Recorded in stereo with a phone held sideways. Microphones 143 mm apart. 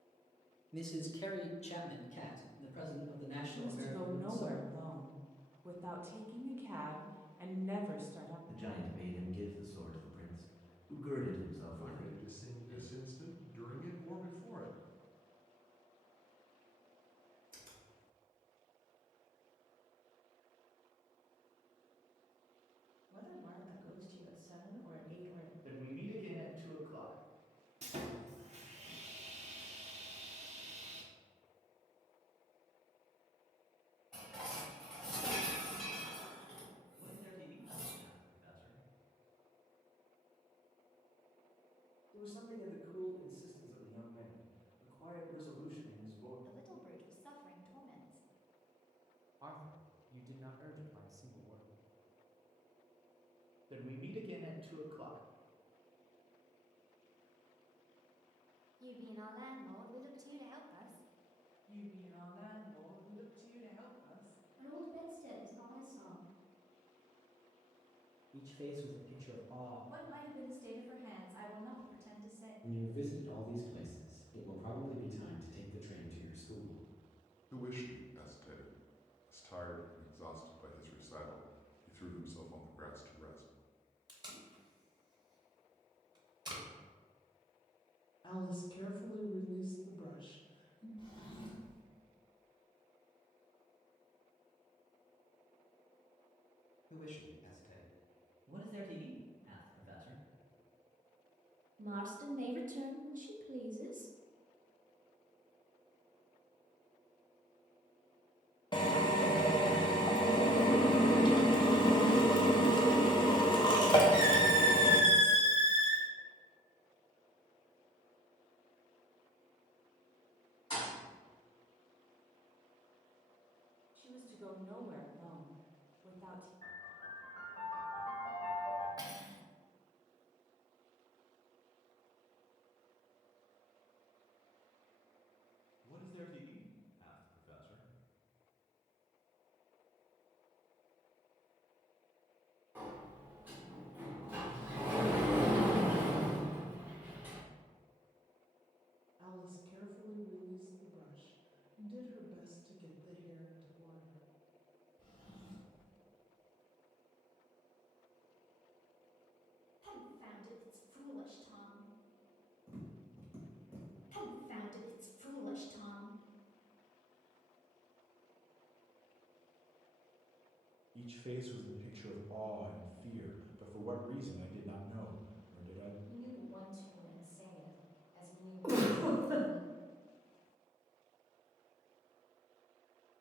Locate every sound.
0.7 s a man speaking: centre (ahead or behind), 0.7 m; by 4.5 s 55° left (ahead or behind), 2.5 m
3.5 s a woman speaking: 15° right (ahead or behind), 0.6 m
8.5 s a man speaking: 5° left (ahead or behind), 1.6 m
11.8 s a man speaking: 10° left (ahead or behind), 0.8 m
17.5 s a finger snap: 75° right (ahead or behind), 1.1 m
23.1 s a woman speaking: 70° right (ahead or behind), 1.4 m
25.6 s a man speaking: 65° right (ahead or behind), 0.9 m
27.8 s sawing: 50° right (ahead or behind), 0.6 m
34.1 s dishes clattering: 5° left (ahead or behind), 1.9 m
36.9 s a man speaking: 80° right, 1.3 m
42.1 s a man speaking: 40° left (ahead or behind), 1.7 m
46.5 s a woman speaking: 5° left (ahead or behind), 0.7 m
49.4 s a man speaking: 25° right (ahead or behind), 0.5 m
53.7 s a man speaking: 40° right (ahead or behind), 0.7 m
58.8 s a woman speaking: 25° right (ahead or behind), 0.6 m
61.7 s a woman speaking: 10° left (ahead or behind), 1.4 m
64.6 s a woman speaking: 65° right (ahead or behind), 1.6 m
68.3 s a man speaking: 25° right (ahead or behind), 0.6 m
69.9 s a woman speaking: 20° right (ahead or behind), 1.2 m
72.6 s a man speaking: 50° left (ahead or behind), 1.1 m
77.5 s a man speaking: 15° left (ahead or behind), 0.7 m
84.1 s tape being pulled: 30° right (ahead or behind), 0.9 m
88.2 s a woman speaking: 35° left (ahead or behind), 0.9 m
91.0 s a drawer: 35° left (ahead or behind), 0.8 m
96.9 s a man speaking: 60° left (ahead or behind), 0.9 m
98.5 s a man speaking: 70° right (ahead or behind), 0.6 m
101.8 s a woman speaking: 70° right (ahead or behind), 0.5 m
108.7 s a drill: 30° left (ahead or behind), 0.6 m
114.1 s a squeak: 15° right (ahead or behind), 1.6 m
120.7 s a thud: 40° left (ahead or behind), 1.7 m
124.0 s a woman speaking: 10° right (ahead or behind), 0.7 m
126.6 s a piano: 25° left (ahead or behind), 1.8 m
129.0 s cutlery clinking: 25° right (ahead or behind), 0.5 m
135.8 s a man speaking: 40° left (ahead or behind), 0.6 m
142.8 s a sliding door: 15° right (ahead or behind), 0.9 m
149.2 s a woman speaking: 35° right (ahead or behind), 0.9 m
155.0 s a drawer: 35° left (ahead or behind), 0.9 m
159.8 s a woman speaking: 40° right (ahead or behind), 1.6 m
162.7 s tapping: 15° right (ahead or behind), 1.3 m
164.1 s a woman speaking: 60° left (ahead or behind), 0.9 m
170.9 s a man speaking: 45° right (ahead or behind), 0.7 m
176.1 s a woman speaking: 25° left (ahead or behind), 1.5 m
178.6 s a giggle: 20° right (ahead or behind), 0.8 m